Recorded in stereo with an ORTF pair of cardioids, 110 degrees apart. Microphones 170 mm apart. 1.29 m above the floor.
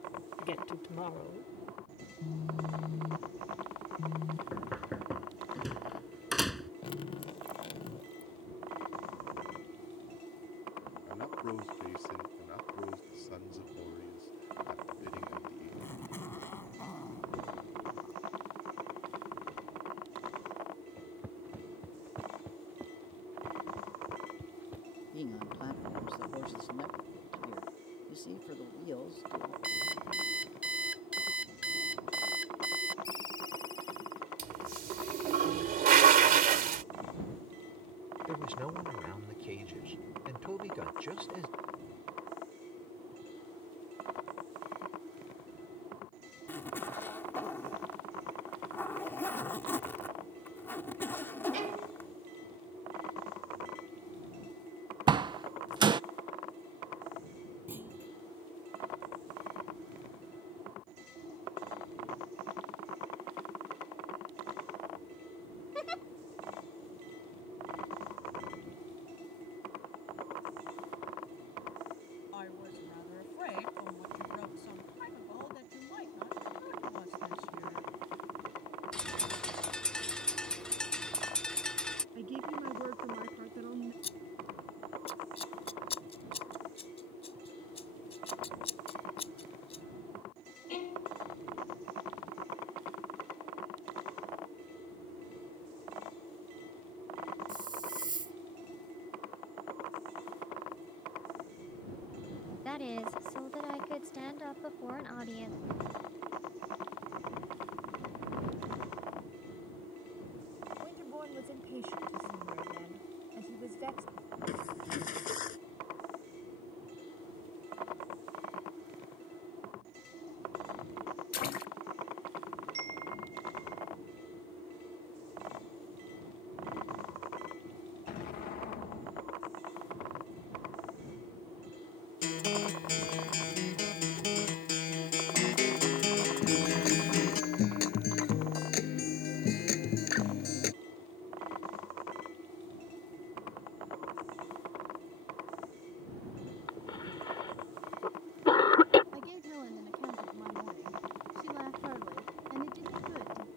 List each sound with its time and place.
0.4 s a woman speaking: 50° left; by 1.5 s 45° left
2.0 s a phone buzzing: 35° left
4.5 s knocking: straight ahead
6.8 s dripping: 30° left
11.1 s a man speaking: 60° left
15.8 s a zipper: 15° left
21.0 s footsteps: 10° right
25.1 s a man speaking: 30° left
29.6 s an alarm clock: 10° right
33.0 s a ringtone: 25° left
34.4 s a toilet flushing: 55° right
38.3 s a man speaking: 10° right
46.5 s a zipper: 10° left
51.5 s a violin: 45° right
55.1 s a door slam: 25° right
57.7 s a clunk: 10° right
65.8 s a giggle: 5° left
72.3 s a woman speaking: 70° left
78.9 s a bird: 5° left
82.2 s a woman speaking: 50° right
84.0 s scissors: 35° left
90.7 s a violin: 55° left
97.5 s a hiss: 25° right
102.7 s a woman speaking: 5° left
110.8 s a woman speaking: 15° right
114.4 s crushing: 50° left
121.3 s a splash: 60° left
122.7 s a chime: 40° right
128.1 s an explosion: 60° left
132.2 s a guitar: 55° left
136.4 s a guitar: 65° left
146.7 s a cough: 25° left
149.1 s a woman speaking: 20° right